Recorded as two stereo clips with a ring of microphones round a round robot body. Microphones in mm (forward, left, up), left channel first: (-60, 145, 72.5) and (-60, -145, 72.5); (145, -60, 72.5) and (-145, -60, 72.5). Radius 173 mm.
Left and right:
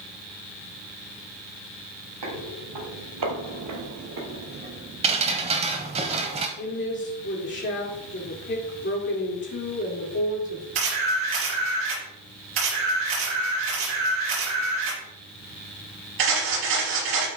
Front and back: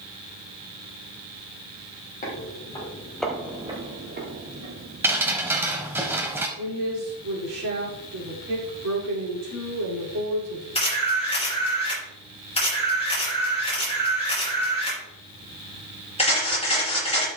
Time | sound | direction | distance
2.2 | footsteps | 60° right | 1.9 m
5.0 | dripping | 110° right | 0.7 m
6.6 | a woman speaking | 140° left | 3 m
10.8 | a camera shutter | 70° right | 5 m